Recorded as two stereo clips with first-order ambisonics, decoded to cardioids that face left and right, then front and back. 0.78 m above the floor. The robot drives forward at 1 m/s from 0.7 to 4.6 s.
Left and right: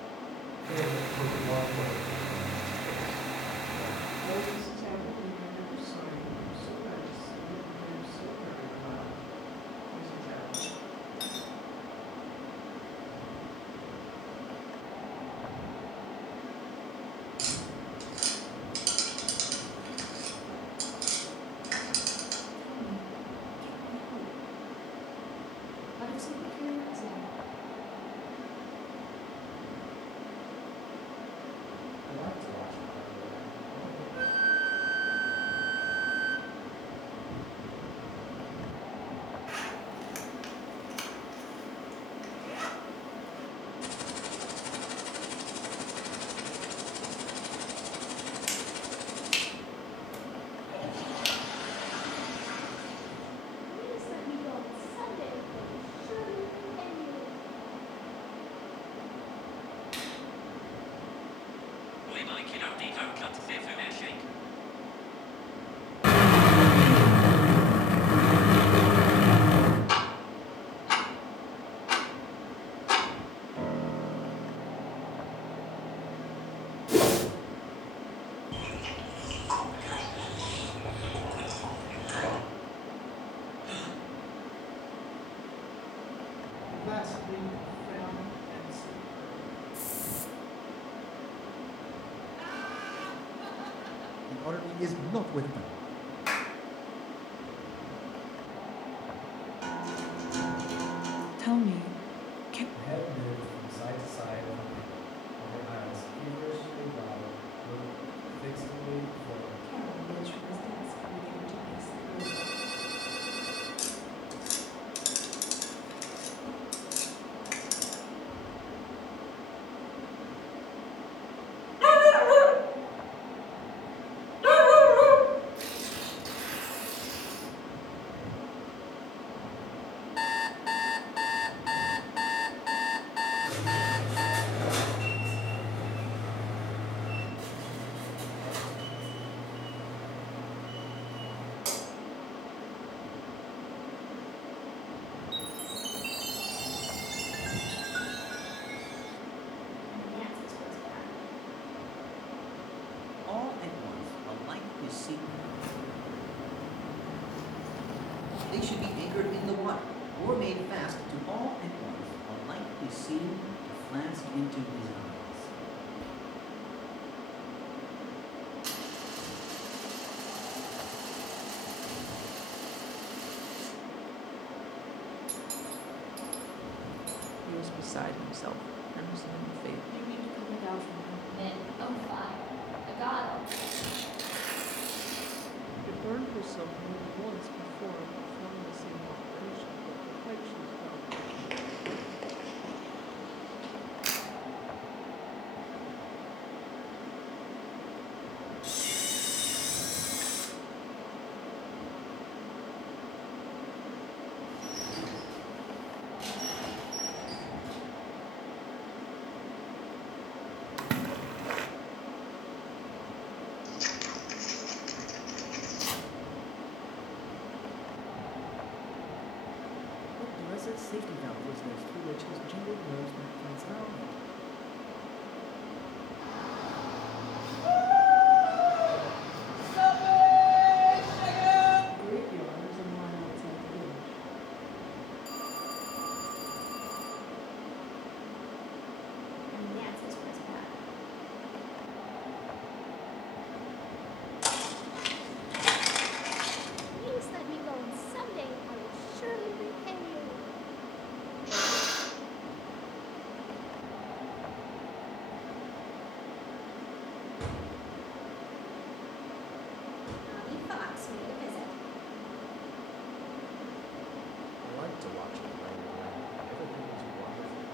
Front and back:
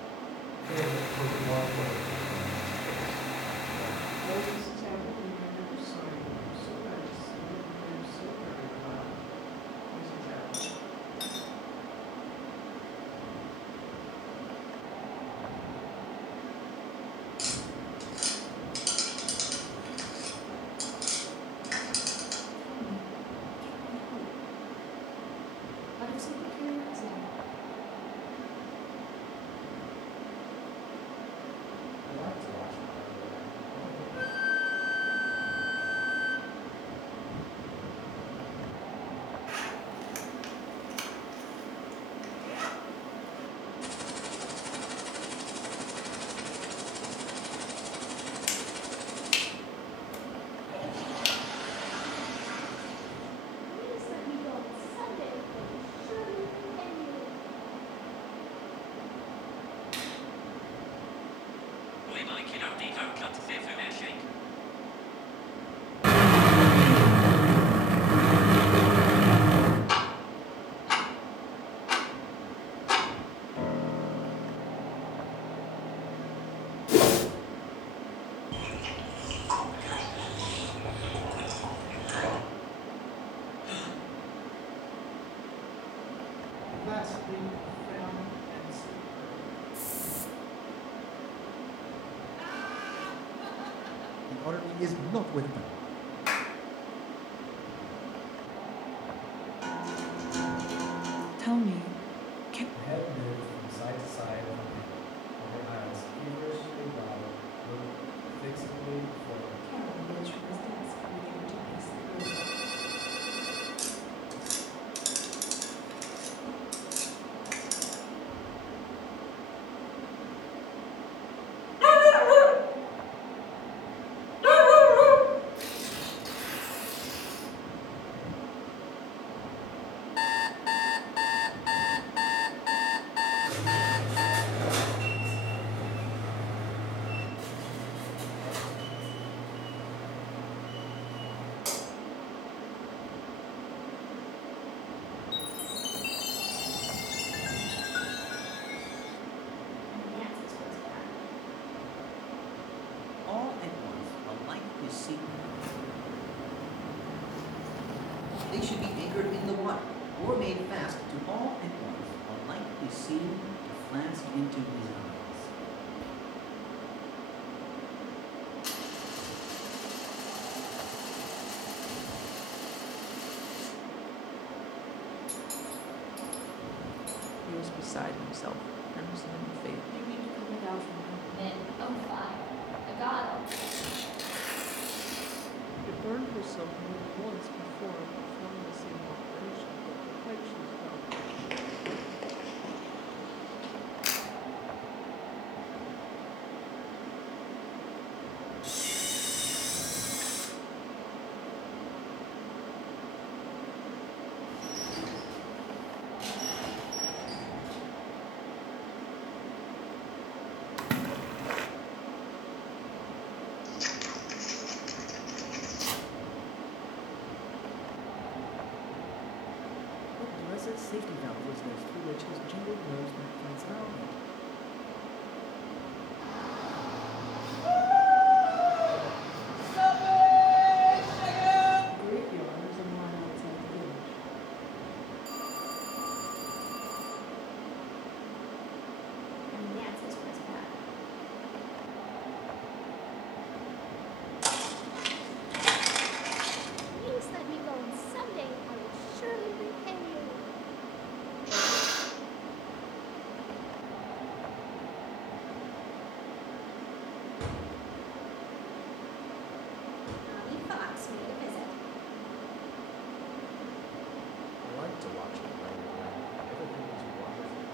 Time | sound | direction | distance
0.7 | a man speaking | 110° right | 5 m
4.2 | a woman speaking | 135° right | 6 m
10.5 | a rattle | 55° left | 1.9 m
17.4 | tapping | 100° right | 3.5 m
22.6 | a woman speaking | 85° right | 1.7 m
26.0 | a woman speaking | 175° left | 2.0 m
32.1 | a man speaking | 120° right | 5.5 m
34.1 | a flute | 80° right | 1.4 m
39.5 | a zipper | 170° right | 1.8 m
43.8 | typing on a keyboard | 90° left | 1.3 m
48.5 | a finger snap | 5° left | 1.5 m
50.6 | a toilet flushing | 115° left | 3 m
53.7 | a woman speaking | 145° left | 1.2 m
59.9 | a finger snap | 175° right | 1.7 m
62.1 | whispering | 55° left | 0.9 m
66.0 | a drill | 130° left | 1.5 m
69.9 | ticking | 60° left | 1.3 m
73.5 | a piano | 25° right | 4.5 m
76.9 | a whoosh | 5° left | 0.9 m
78.5 | chewing | straight behind | 3.5 m
83.6 | a gasp | 25° right | 1.9 m
86.7 | a man speaking | 135° left | 2.5 m
89.7 | a hiss | 105° left | 0.7 m
92.4 | laughter | 150° right | 1.5 m
94.3 | a man speaking | 175° right | 0.5 m
96.3 | a clap | 25° left | 1.2 m
99.6 | a guitar | 125° right | 2.5 m
101.4 | a woman speaking | 95° left | 0.5 m
102.8 | a man speaking | 25° left | 4 m
109.6 | a woman speaking | 35° left | 2.5 m
112.2 | a ringtone | 160° right | 4 m
113.8 | tapping | 120° left | 1.5 m
118.1 | an explosion | 160° right | 0.8 m
121.8 | a dog barking | 30° left | 2.5 m
125.5 | tearing paper | 90° right | 5.5 m
130.2 | an alarm clock | 20° left | 0.5 m
133.4 | a squeak | 170° left | 4.5 m
137.4 | a squeak | 120° right | 2.5 m
141.7 | breaking glass | 115° right | 4 m
145.3 | a chime | 25° right | 0.8 m
149.9 | a woman speaking | 130° left | 3.5 m
153.3 | a man speaking | 145° right | 1.1 m
155.3 | footsteps | 80° left | 3 m
158.5 | a man speaking | 110° right | 2 m
161.3 | a man speaking | 165° left | 1.1 m
166.0 | whispering | 125° right | 0.7 m
168.6 | a dropped coin | 55° right | 4 m
175.3 | cutlery clinking | 100° right | 1.5 m
177.5 | a woman speaking | 80° right | 0.7 m
179.9 | a woman speaking | 120° left | 1.6 m
181.3 | a woman speaking | 140° right | 4 m
183.5 | tearing paper | 90° right | 1.5 m
185.9 | a woman speaking | 115° right | 0.6 m
191.1 | running footsteps | 155° right | 1.0 m
194.0 | a camera shutter | 35° right | 1.3 m
198.6 | a camera shutter | 90° left | 3 m
204.5 | dishes clattering | 155° right | 4 m
210.8 | a splash | 135° right | 0.7 m
213.7 | scissors | 75° left | 1.1 m
215.8 | chopping | 150° left | 1.0 m
220.2 | a man speaking | 25° left | 0.8 m
226.2 | a shout | 85° left | 1.8 m
231.9 | a woman speaking | 15° right | 1.7 m
235.2 | a phone ringing | 145° left | 2.5 m
239.5 | a woman speaking | 65° left | 2 m
244.4 | knocking | 135° left | 0.9 m
246.9 | a woman speaking | 170° left | 0.5 m
251.5 | a drill | 175° left | 1.8 m
257.4 | a thud | 165° right | 4 m
260.3 | a woman speaking | 175° left | 1.8 m
264.6 | a man speaking | 110° right | 1.0 m